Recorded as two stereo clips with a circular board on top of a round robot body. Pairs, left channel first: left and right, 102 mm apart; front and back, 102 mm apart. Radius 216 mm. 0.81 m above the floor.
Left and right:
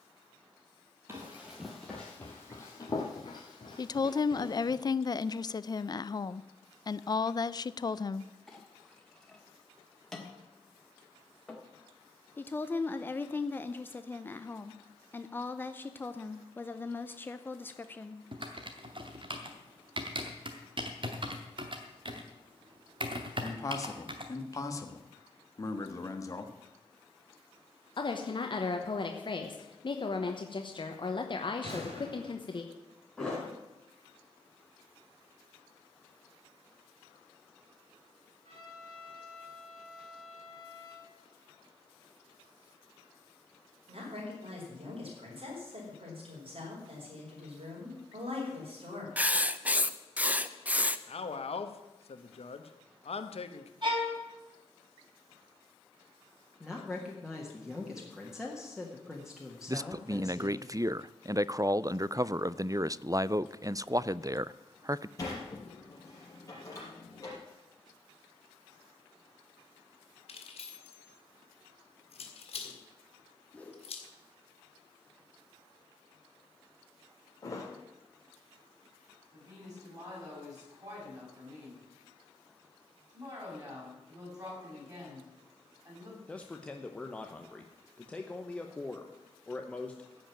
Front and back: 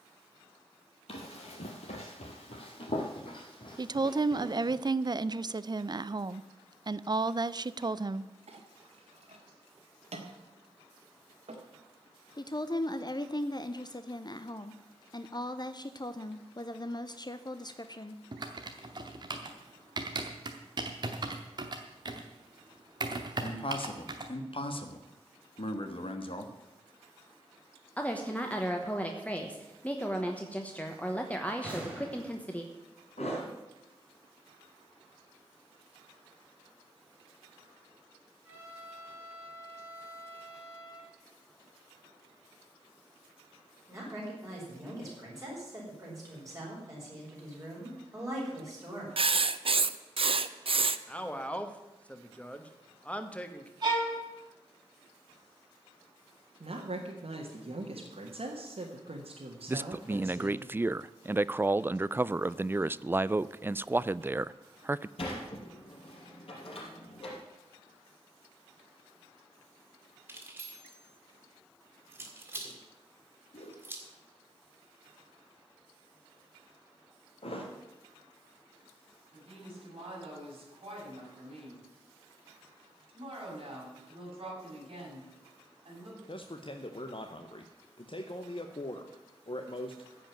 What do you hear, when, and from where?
1.1 s running footsteps: 25° right, 1.3 m; by 4.8 s 50° left, 2.5 m
3.8 s a woman speaking: 135° left, 0.6 m
8.5 s a clink: 175° left, 1.8 m
12.4 s a woman speaking: 25° left, 0.8 m
18.3 s typing on a keyboard: 130° right, 0.8 m
23.4 s a man speaking: 30° left, 1.4 m
28.0 s a woman speaking: 75° left, 1.4 m
31.6 s an explosion: 100° right, 2.5 m
33.2 s a thud: 10° left, 4.5 m
38.4 s a trumpet: 115° right, 6 m
43.9 s a woman speaking: 120° right, 5 m
49.2 s writing: 165° right, 0.7 m
51.1 s a man speaking: 80° left, 1.3 m
53.8 s a violin: 130° right, 3.5 m
56.6 s a woman speaking: 175° right, 1.8 m
59.7 s a man speaking: 120° right, 0.5 m
65.2 s a sliding door: 30° left, 4.5 m
70.3 s keys jangling: 110° left, 1.9 m
73.5 s a whoosh: 15° left, 1.9 m
77.4 s a thud: 30° left, 2.5 m
79.3 s a woman speaking: 145° right, 6.5 m
86.3 s a man speaking: 15° left, 1.1 m